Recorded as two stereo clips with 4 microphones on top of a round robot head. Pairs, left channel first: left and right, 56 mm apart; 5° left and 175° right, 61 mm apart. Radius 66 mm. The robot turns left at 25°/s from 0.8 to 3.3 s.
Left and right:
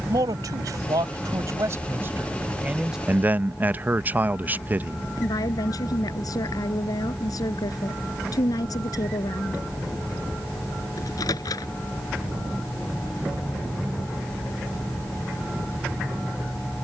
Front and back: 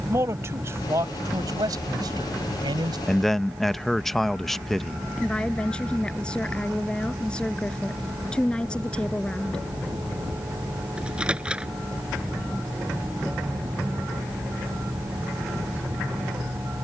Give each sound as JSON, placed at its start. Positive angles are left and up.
{"t": 0.1, "sound": "a man speaking", "azimuth_deg": -120}
{"t": 3.1, "sound": "a man speaking", "azimuth_deg": -70}
{"t": 5.2, "sound": "a woman speaking", "azimuth_deg": 85}
{"t": 11.0, "sound": "a microwave", "azimuth_deg": 115}